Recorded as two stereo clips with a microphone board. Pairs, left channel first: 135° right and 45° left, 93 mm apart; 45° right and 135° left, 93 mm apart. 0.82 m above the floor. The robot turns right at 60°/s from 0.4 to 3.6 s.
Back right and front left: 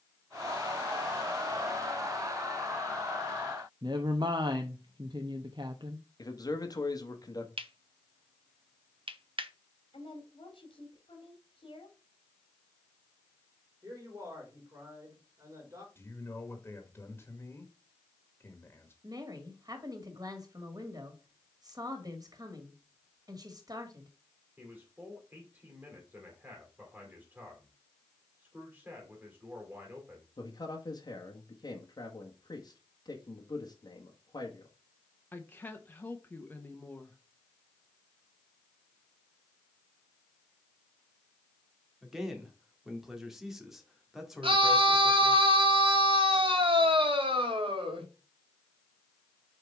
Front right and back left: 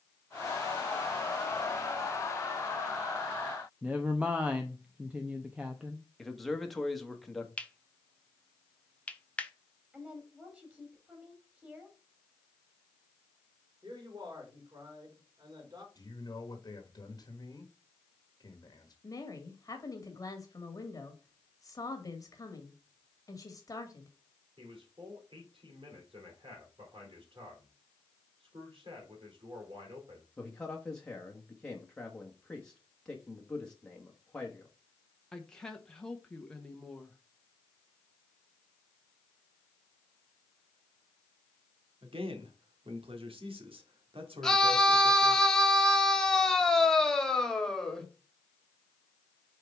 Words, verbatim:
Never mind, continued the captain. If observatories were conducted... And then won't you keep it for me, here? Here you are, he cried, and the doctor... Do you know what they have done to me? Came the answer. Mary, happening to glance from a window, saw Bibbs coming, and she started. He was full eighteen minutes and a half behind his time. Scrooge sat with his door wide open. So he cut off his hair and became a traveling priest, taking the Buddhist name of Kwairyō. I can't help you anymore. Again, when pleasure ceases, that sort of oh!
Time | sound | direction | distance
3.8 | a woman speaking | 60° left | 0.8 m
6.2 | a man speaking | 130° right | 1.3 m
7.6 | cutlery clinking | 30° left | 0.8 m
9.9 | a woman speaking | 150° right | 3 m
13.8 | a man speaking | 100° left | 3 m
15.9 | a man speaking | 75° right | 1.3 m
19.0 | a woman speaking | straight ahead | 1.6 m
24.6 | a man speaking | 120° left | 3 m
30.4 | a man speaking | 120° right | 1.1 m
35.3 | a woman speaking | 110° right | 0.8 m
42.0 | a man speaking | 130° left | 1.8 m
44.4 | a scream | 40° left | 1.7 m